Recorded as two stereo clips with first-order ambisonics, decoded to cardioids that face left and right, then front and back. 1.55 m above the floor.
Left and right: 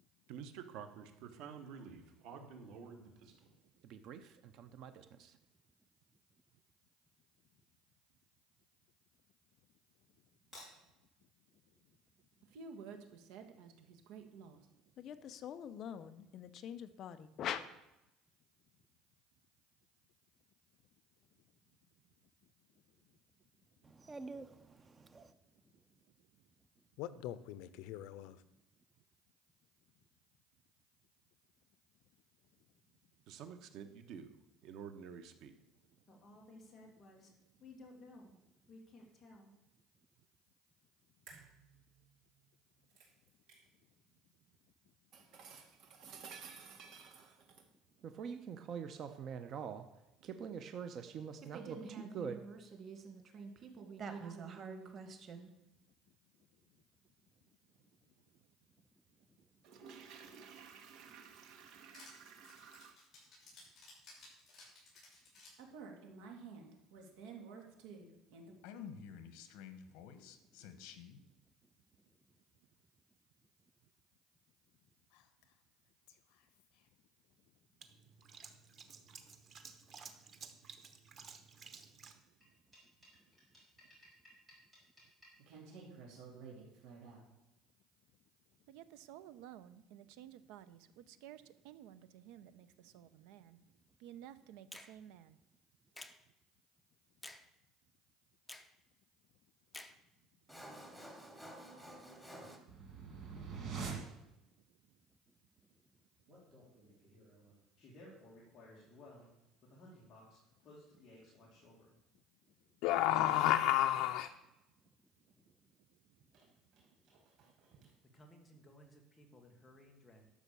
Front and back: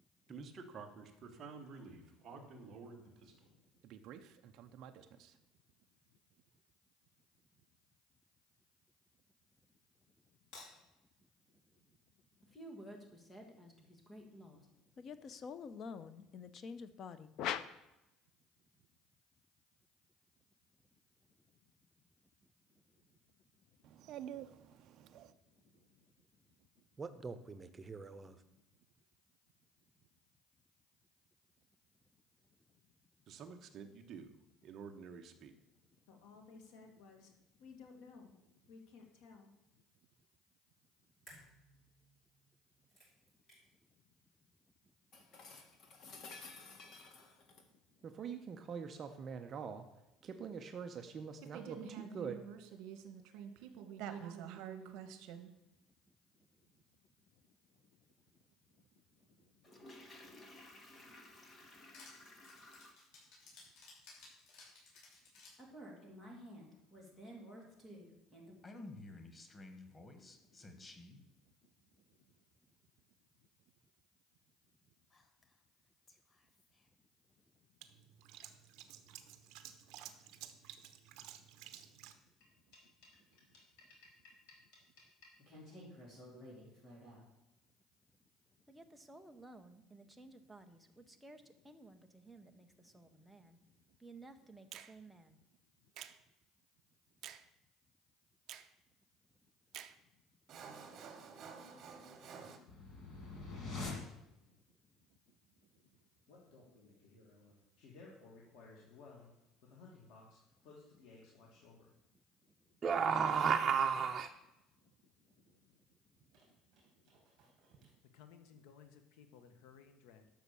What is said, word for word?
To Mister Crocker's profound relief, Ogden lowered the pistol. To be brief and come to my business. A few words were said as to his great loss. But yet the soul alone, in the change of body, I do. What don't we make a hero of? To some extent you do, in ordinary speak. Well, all they said was, we don't know, we can't tell. Before you can call yourself a man at all, Kipling assures us you must if not look too good. Universities and the trained people we that was a hard question. A bird in my hand was then worth two in the... I don't hear any strange voice, said she. Cantankerous old lady flared out. But yet the soul alone, in the change of bodies, would scarce to anyone but to him that makes the soul a man, be enough to make the same man. What don't we make a hero of? She therefore requires a dwelling, with a hunting box, close to the eggs watched over. Comings and goings of people in hurry and dread,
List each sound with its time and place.
0.3 s a man speaking: 115° right, 1.1 m; by 3.5 s 120° right, 3 m
3.8 s a man speaking: 135° right, 0.7 m
10.5 s breaking glass: straight ahead, 6 m
12.4 s a woman speaking: 80° right, 1.5 m
15.0 s a woman speaking: 55° left, 0.6 m
17.4 s a whoosh: 40° left, 0.6 m
23.8 s a child speaking: 160° right, 0.5 m
27.0 s a man speaking: 105° left, 0.7 m
33.3 s a man speaking: 130° right, 1.1 m
36.1 s a woman speaking: 15° left, 2.5 m
41.3 s a crack: 75° right, 6 m
45.1 s dishes clattering: 50° right, 1.5 m
48.0 s a man speaking: 130° right, 0.6 m
51.4 s a woman speaking: 150° right, 1.8 m
54.0 s a woman speaking: 150° right, 1.4 m
59.6 s a toilet flushing: 70° right, 1.2 m
61.9 s crushing: 20° left, 6 m
65.6 s a woman speaking: 80° right, 3 m
68.6 s a man speaking: 75° left, 1.4 m
75.1 s whispering: 70° left, 1.4 m
77.8 s a splash: 150° right, 1.0 m
82.4 s cutlery clinking: 5° right, 4.5 m
85.4 s a woman speaking: 70° right, 3 m
88.7 s a woman speaking: 95° right, 0.7 m
94.7 s a finger snap: 170° left, 0.6 m
100.5 s sawing: straight behind, 1.3 m
102.7 s a whoosh: 50° right, 2 m
106.3 s a man speaking: 10° right, 3 m
107.8 s a man speaking: 30° left, 2.5 m
112.8 s a scream: 115° left, 0.5 m
116.2 s a squeak: 130° right, 3.5 m
118.0 s a man speaking: 15° left, 1.4 m